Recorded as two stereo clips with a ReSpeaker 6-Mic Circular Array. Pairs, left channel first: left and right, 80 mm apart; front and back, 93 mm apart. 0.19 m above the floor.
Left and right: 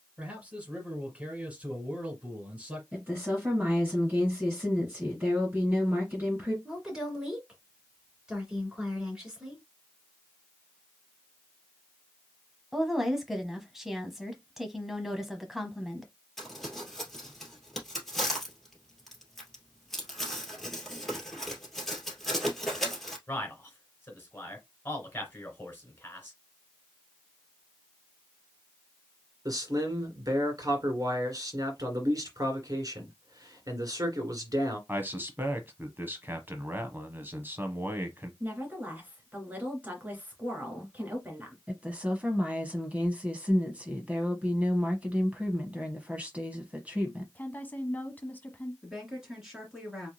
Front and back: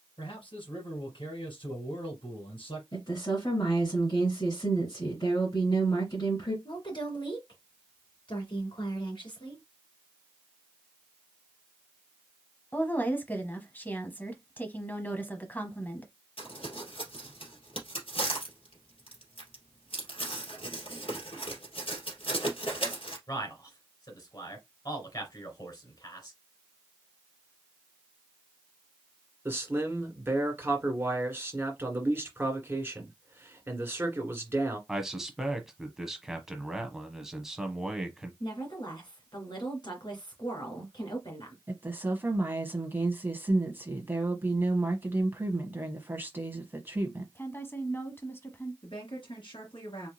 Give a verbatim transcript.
Perhaps this river will carry us to a whirlpool and suck. If the sulfur miasm gains the ascendancy, there will be no market improvement. Won't the dome leak? Dorothy inquired anxiously. Oh, the light is good enough, she answered, taking no notice of the compliment. Ride off, said the squire. I'll look after your horse and cask. The slim, bare copper wire snapped on the least provocation, and the circuit was down. I suspect that this Captain Ratlin is in some way con- Nevertheless, the little Douglas squirrel can open them. If the sulfur miasm gains the ascendancy, there will be no marked improvement during the first days of the treatment. Can't I say no to Mister Penn? The banker turned sharply around.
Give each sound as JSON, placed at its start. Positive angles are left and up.
{"t": 0.2, "sound": "a man speaking", "azimuth_deg": -20, "distance_m": 3.0}
{"t": 2.9, "sound": "a woman speaking", "azimuth_deg": -30, "distance_m": 2.5}
{"t": 6.7, "sound": "a woman speaking", "azimuth_deg": -10, "distance_m": 3.0}
{"t": 12.7, "sound": "a woman speaking", "azimuth_deg": -10, "distance_m": 1.0}
{"t": 16.4, "sound": "crumpling", "azimuth_deg": 0, "distance_m": 2.5}
{"t": 23.3, "sound": "a man speaking", "azimuth_deg": 30, "distance_m": 3.0}
{"t": 29.4, "sound": "a man speaking", "azimuth_deg": -115, "distance_m": 2.0}
{"t": 34.9, "sound": "a man speaking", "azimuth_deg": -100, "distance_m": 1.0}
{"t": 38.4, "sound": "a woman speaking", "azimuth_deg": -25, "distance_m": 3.0}
{"t": 41.7, "sound": "a woman speaking", "azimuth_deg": -140, "distance_m": 1.0}
{"t": 47.4, "sound": "a woman speaking", "azimuth_deg": 40, "distance_m": 1.2}
{"t": 48.8, "sound": "a woman speaking", "azimuth_deg": -10, "distance_m": 2.5}